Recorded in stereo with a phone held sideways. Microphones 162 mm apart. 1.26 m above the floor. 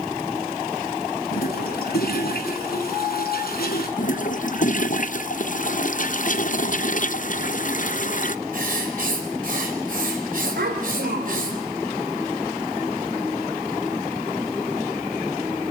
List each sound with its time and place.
1.3 s a toilet flushing: 70° left (ahead or behind), 5.5 m
4.0 s a toilet flushing: 55° left (ahead or behind), 0.6 m
8.5 s writing: 60° right (ahead or behind), 5.5 m
10.6 s a child speaking: 85° right, 4.5 m